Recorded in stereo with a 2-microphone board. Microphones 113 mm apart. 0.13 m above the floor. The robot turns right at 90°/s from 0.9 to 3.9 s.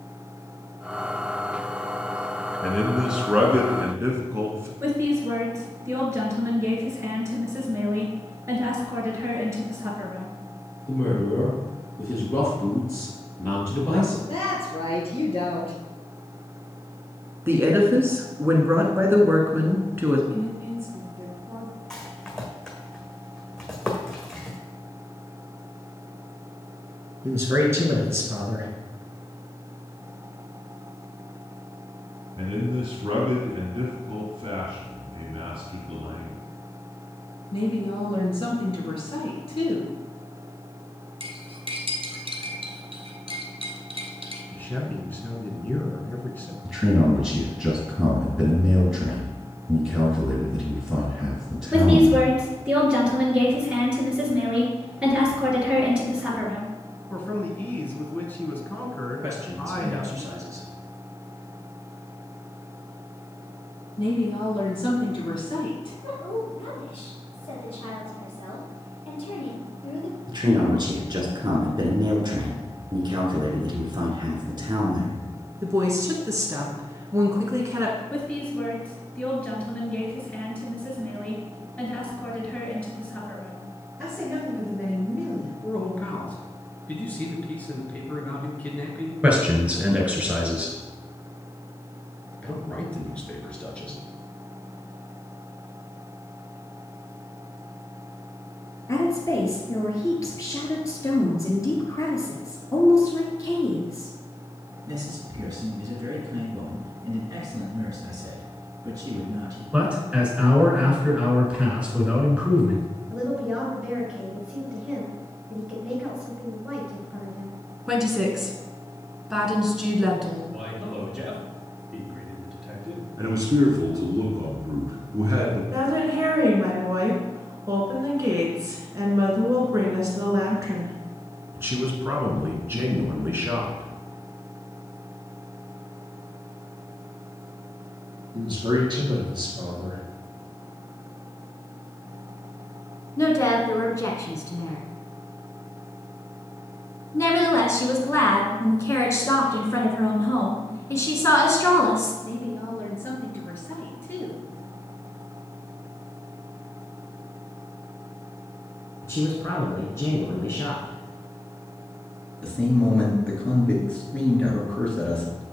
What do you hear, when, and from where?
2.6 s a man speaking: 10° left (ahead or behind), 1.1 m; by 4.7 s 25° right (ahead or behind), 1.1 m
4.8 s a woman speaking: 25° right (ahead or behind), 1.9 m
10.9 s a woman speaking: 15° left (ahead or behind), 2.5 m
14.3 s a woman speaking: 55° left (ahead or behind), 2.5 m
17.5 s a woman speaking: 20° right (ahead or behind), 1.1 m
20.3 s a woman speaking: 25° right (ahead or behind), 1.5 m
21.9 s a rattle: 5° left (ahead or behind), 1.4 m
27.2 s a man speaking: 25° right (ahead or behind), 1.6 m
32.4 s a man speaking: 55° right (ahead or behind), 3 m
37.5 s a woman speaking: 55° left (ahead or behind), 2.5 m
41.2 s cutlery clinking: 55° right (ahead or behind), 1.2 m
44.5 s a man speaking: 15° left (ahead or behind), 1.1 m
46.6 s a man speaking: centre (ahead or behind), 2 m
51.7 s a woman speaking: 10° right (ahead or behind), 2.5 m
57.1 s a man speaking: 15° left (ahead or behind), 1.3 m
59.2 s a man speaking: 30° right (ahead or behind), 2.0 m
64.0 s a woman speaking: 45° left (ahead or behind), 1.9 m
66.0 s a woman speaking: 60° left (ahead or behind), 3 m
70.3 s a man speaking: 40° right (ahead or behind), 1.6 m
75.6 s a woman speaking: 25° right (ahead or behind), 1.2 m
78.1 s a woman speaking: 15° left (ahead or behind), 2.5 m
84.0 s a woman speaking: centre (ahead or behind), 2.5 m
85.6 s a man speaking: 15° left (ahead or behind), 1.8 m
89.2 s a man speaking: 10° right (ahead or behind), 1.6 m
92.4 s a man speaking: 10° left (ahead or behind), 2.0 m
98.9 s a woman speaking: 30° left (ahead or behind), 1.9 m
104.9 s a man speaking: 30° right (ahead or behind), 2 m
109.7 s a man speaking: 10° right (ahead or behind), 1.8 m
113.1 s a woman speaking: 10° right (ahead or behind), 1.7 m
117.9 s a woman speaking: 5° right (ahead or behind), 1.2 m
120.5 s a man speaking: 5° right (ahead or behind), 2.5 m
123.2 s a man speaking: 35° right (ahead or behind), 1.4 m
125.7 s a woman speaking: 30° right (ahead or behind), 1.7 m
131.6 s a man speaking: 20° right (ahead or behind), 1.3 m
138.3 s a man speaking: 45° right (ahead or behind), 2 m
143.2 s a woman speaking: 30° left (ahead or behind), 1.2 m
147.1 s a woman speaking: 25° left (ahead or behind), 1.2 m
152.2 s a woman speaking: 20° left (ahead or behind), 2 m
159.0 s a man speaking: 25° left (ahead or behind), 1.1 m
162.4 s a man speaking: 10° left (ahead or behind), 2.5 m